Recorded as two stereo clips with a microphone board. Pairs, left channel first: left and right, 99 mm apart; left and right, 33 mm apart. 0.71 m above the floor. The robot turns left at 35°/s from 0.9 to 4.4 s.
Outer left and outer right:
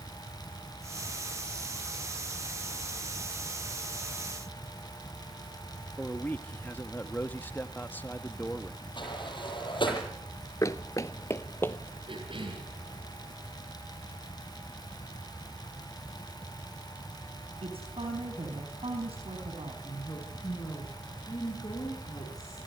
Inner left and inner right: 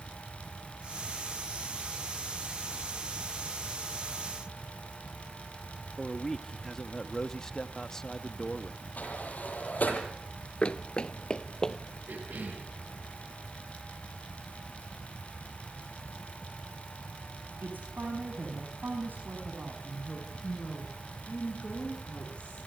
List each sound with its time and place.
6.0 s a man speaking: 20° left (ahead or behind), 1.0 m
9.0 s a sliding door: 55° left (ahead or behind), 10 m
10.6 s running footsteps: 35° left (ahead or behind), 0.8 m; by 12.0 s 20° left (ahead or behind), 1.6 m
12.1 s a cough: 60° right (ahead or behind), 8.5 m
17.6 s a woman speaking: 80° right, 4.5 m
19.8 s a woman speaking: 35° left (ahead or behind), 7.5 m